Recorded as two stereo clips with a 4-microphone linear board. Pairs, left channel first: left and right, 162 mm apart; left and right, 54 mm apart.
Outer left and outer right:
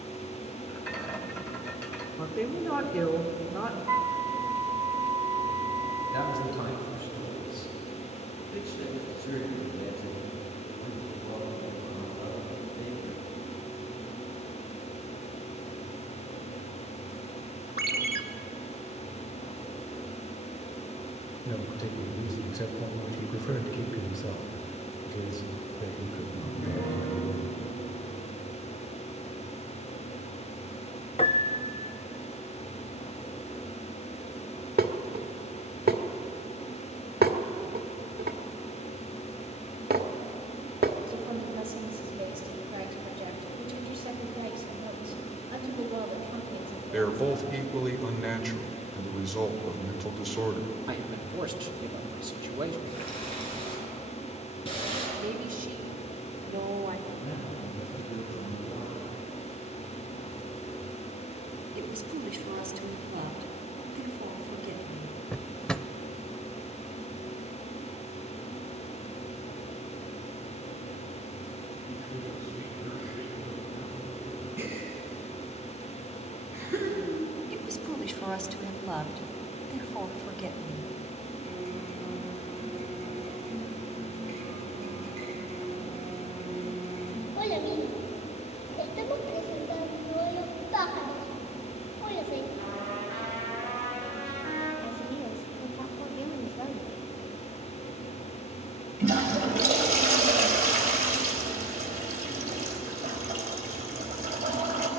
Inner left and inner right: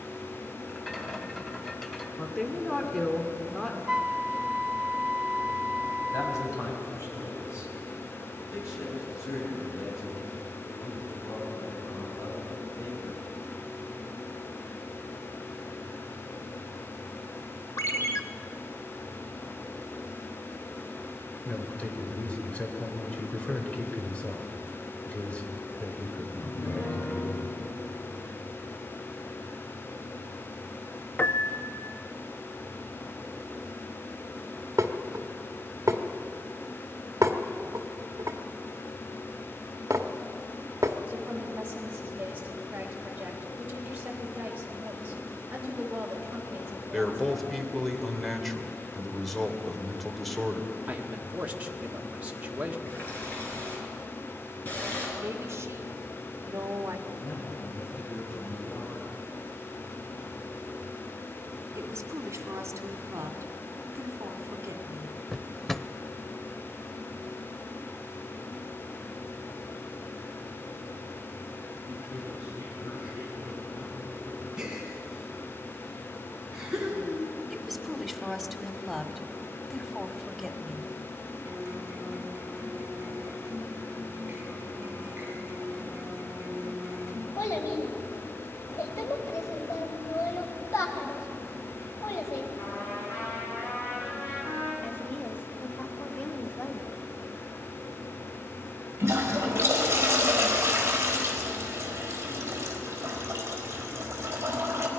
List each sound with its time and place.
0.7 s a rattle: 15° left (ahead or behind), 1.9 m
2.2 s a woman speaking: 5° left (ahead or behind), 1.9 m
3.9 s a flute: 15° right (ahead or behind), 0.6 m
6.1 s a man speaking: 70° left (ahead or behind), 5.5 m
8.4 s a man speaking: 80° left, 8 m
17.8 s a ringtone: 75° left (ahead or behind), 1.2 m
21.4 s a man speaking: 20° left (ahead or behind), 3 m
26.4 s a piano: 80° left, 4 m
31.2 s a piano: 40° left (ahead or behind), 0.7 m
34.8 s dishes clattering: 80° right, 1.2 m
41.1 s a woman speaking: 35° right (ahead or behind), 3.5 m
46.9 s a man speaking: centre (ahead or behind), 2 m
50.9 s a man speaking: 30° right (ahead or behind), 1.8 m
52.9 s a running tap: 35° left (ahead or behind), 6.5 m
55.2 s a woman speaking: 55° right (ahead or behind), 1.6 m
57.1 s a man speaking: 85° left, 5.5 m
61.8 s a woman speaking: 65° right (ahead or behind), 2.0 m
65.3 s a drawer: 5° left (ahead or behind), 0.5 m
71.8 s a man speaking: 75° left (ahead or behind), 10 m
74.6 s a gasp: 15° right (ahead or behind), 3.5 m
77.5 s a woman speaking: 5° left (ahead or behind), 1.6 m
81.5 s a guitar: 40° right (ahead or behind), 7 m
87.4 s a child speaking: 60° left (ahead or behind), 2.5 m
92.6 s a trumpet: 65° left (ahead or behind), 9 m
94.8 s a woman speaking: 35° left (ahead or behind), 1.6 m
99.0 s a toilet flushing: 50° right (ahead or behind), 4 m